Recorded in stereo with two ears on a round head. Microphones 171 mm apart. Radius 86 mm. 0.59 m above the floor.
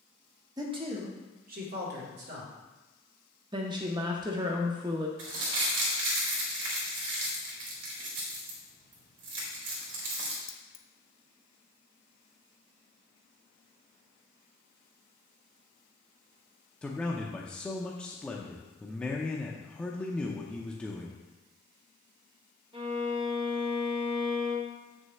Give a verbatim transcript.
Then too, she faltered and stopped. Then she laughed at her own foolishness. Surrounded by so much splendor, the marionette hardly knew what he was doing.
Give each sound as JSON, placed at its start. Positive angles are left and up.
{"t": 0.6, "sound": "a man speaking", "side_deg": -20, "distance_m": 1.2}
{"t": 3.5, "sound": "a woman speaking", "side_deg": -25, "distance_m": 0.6}
{"t": 5.2, "sound": "crumpling", "side_deg": -65, "distance_m": 2.5}
{"t": 10.5, "sound": "keys jangling", "side_deg": 25, "distance_m": 0.6}
{"t": 16.8, "sound": "a man speaking", "side_deg": 5, "distance_m": 0.7}
{"t": 22.7, "sound": "a violin", "side_deg": -25, "distance_m": 1.3}